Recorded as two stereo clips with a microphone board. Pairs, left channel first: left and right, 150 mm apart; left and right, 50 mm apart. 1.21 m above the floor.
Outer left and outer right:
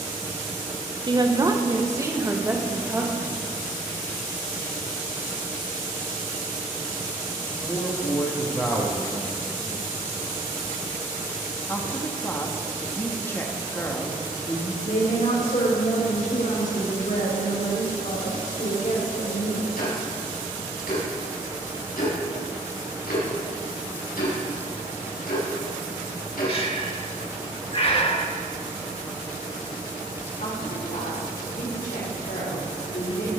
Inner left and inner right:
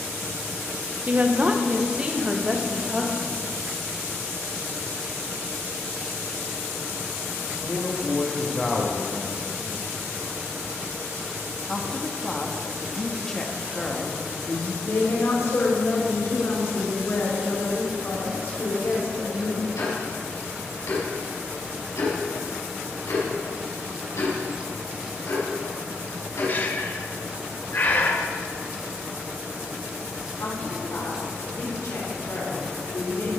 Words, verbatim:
She has not yet seen her destined husband. Poor boy devoured. After the class, you check girls. They may not serve more than two ounces of bread or those products to the guests of the After the class, you check girls.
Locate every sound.
1.1 s a woman speaking: 30° right (ahead or behind), 1.0 m; by 3.5 s 15° right (ahead or behind), 2.5 m
7.5 s a man speaking: 15° left (ahead or behind), 1.6 m
11.7 s a woman speaking: 15° left (ahead or behind), 1.4 m
14.8 s a woman speaking: 60° left (ahead or behind), 5 m
19.8 s ticking: 80° left, 5 m
26.5 s breathing: 40° left (ahead or behind), 1.1 m
30.4 s a woman speaking: 85° left, 5 m